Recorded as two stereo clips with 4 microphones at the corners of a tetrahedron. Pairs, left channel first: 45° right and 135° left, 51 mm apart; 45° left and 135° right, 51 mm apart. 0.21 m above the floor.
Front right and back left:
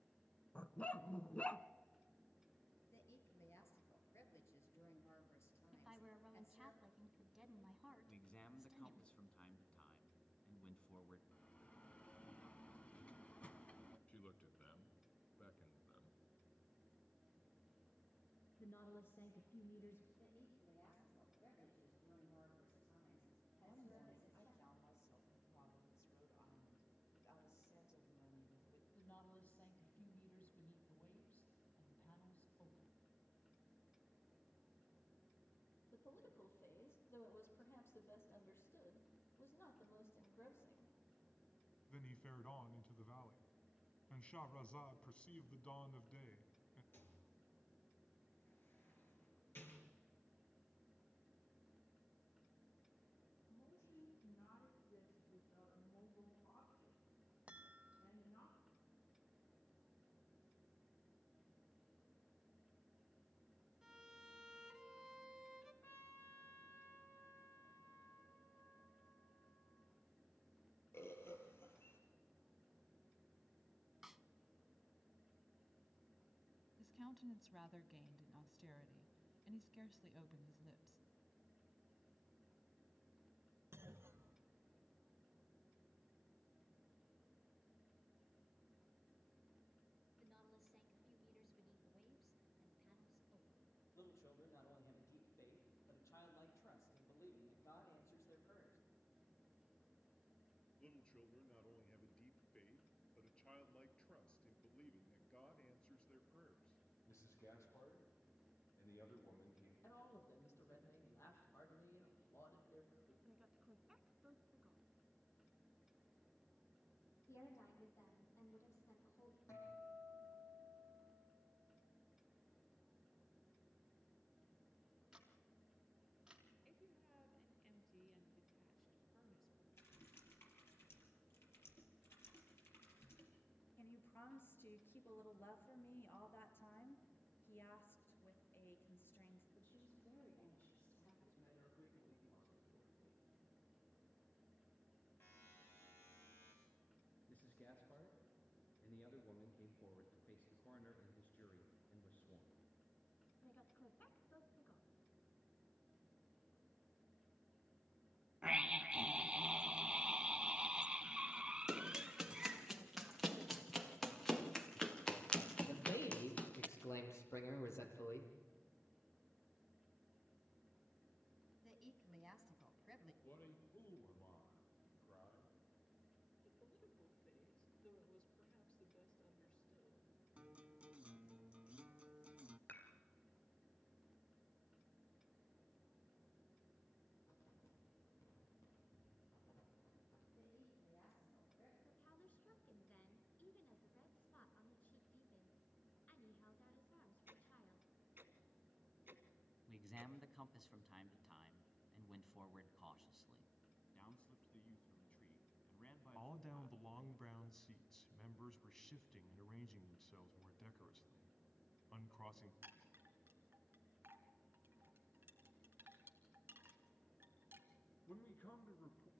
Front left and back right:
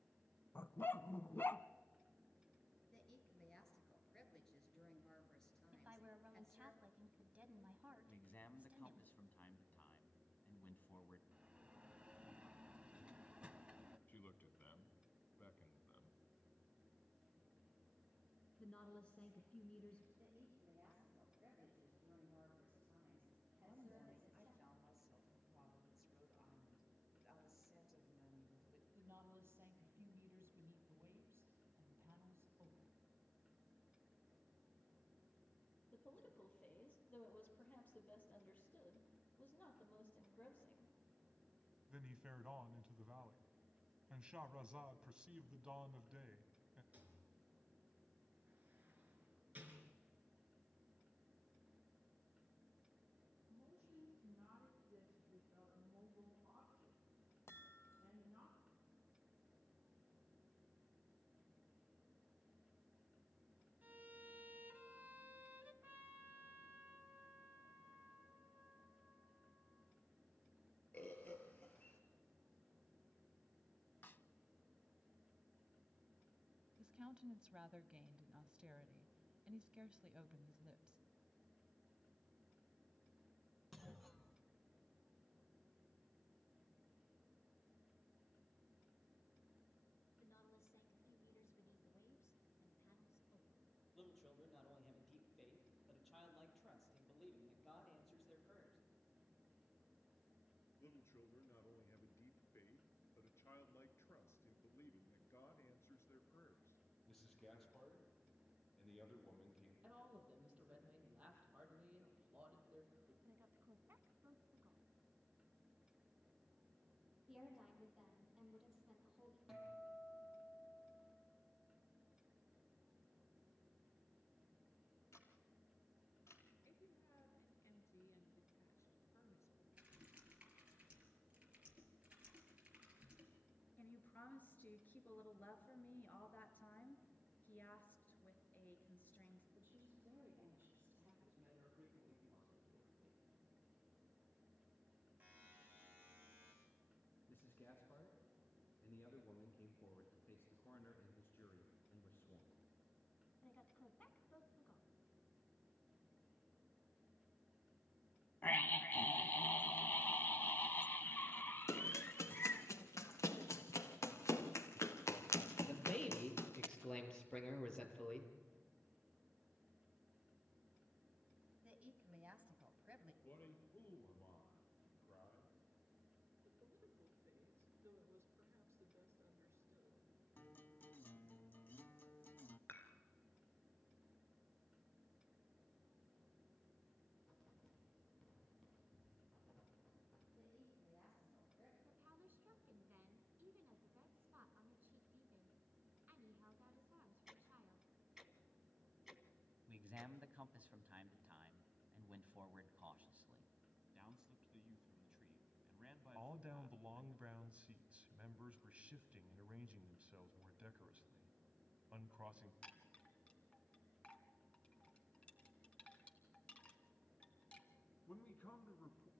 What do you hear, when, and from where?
0.6 s a dog barking: 15° left, 0.6 m
2.9 s a woman speaking: 30° right, 4.5 m
5.7 s a woman speaking: 145° right, 1.5 m
8.1 s a man speaking: 15° left, 1.4 m
11.3 s a bell: 85° right, 1.1 m
14.1 s a man speaking: 10° left, 1.8 m
18.6 s a woman speaking: 15° right, 2 m
20.2 s a woman speaking: 85° right, 6.5 m
23.6 s a woman speaking: 50° right, 5 m
28.9 s a woman speaking: 95° right, 5.5 m
35.9 s a woman speaking: 10° right, 5.5 m
41.9 s a man speaking: 85° right, 1.2 m
46.9 s a rattle: 80° right, 3.5 m
53.5 s a woman speaking: 65° right, 7.5 m
57.5 s a chime: 75° left, 1.2 m
63.8 s a violin: 150° right, 1.5 m
65.8 s a trumpet: 80° right, 8.5 m
70.9 s a bird: 10° right, 4 m
74.0 s a snare drum: 60° left, 0.6 m
76.8 s a woman speaking: 140° right, 1.0 m
83.7 s a clunk: 135° left, 1.8 m
90.2 s a woman speaking: 45° left, 3 m
93.9 s a man speaking: 40° right, 7.5 m
100.8 s a man speaking: 25° left, 3 m
107.1 s a man speaking: 40° right, 8 m
109.8 s a woman speaking: 70° right, 7 m
113.2 s a woman speaking: 145° right, 1.7 m
117.3 s a woman speaking: 55° right, 7 m
119.5 s a guitar: 50° right, 6.5 m
125.1 s a camera shutter: 60° left, 3.5 m
126.7 s a woman speaking: 40° left, 4 m
129.7 s typing on a keyboard: 70° right, 5.5 m
133.8 s a woman speaking: 5° right, 3.5 m
139.6 s a woman speaking: 85° right, 6.5 m
141.2 s a man speaking: 65° right, 7.5 m
145.2 s a buzzer: 75° right, 9 m
147.3 s a man speaking: 10° left, 3 m
153.4 s a woman speaking: 5° right, 2 m
158.4 s a scream: 75° left, 1.3 m
161.7 s running footsteps: 55° left, 4 m; by 166.7 s 15° left, 3 m
165.7 s a man speaking: 25° right, 5 m
171.6 s a woman speaking: 135° right, 1.5 m
173.2 s a man speaking: 5° right, 5 m
176.4 s a woman speaking: 105° right, 3.5 m
180.4 s a guitar: 80° left, 0.7 m
182.7 s dishes clattering: 5° left, 2.5 m
187.2 s writing: 35° right, 7.5 m
190.3 s a woman speaking: 25° right, 9 m
191.8 s a woman speaking: 90° right, 3 m
197.3 s ticking: 150° left, 1.9 m
199.7 s a man speaking: 145° right, 1.2 m
203.9 s a man speaking: 75° right, 1.5 m
206.2 s a man speaking: 115° right, 1.3 m
212.6 s a chime: 110° left, 2 m
218.1 s a man speaking: 5° right, 2.5 m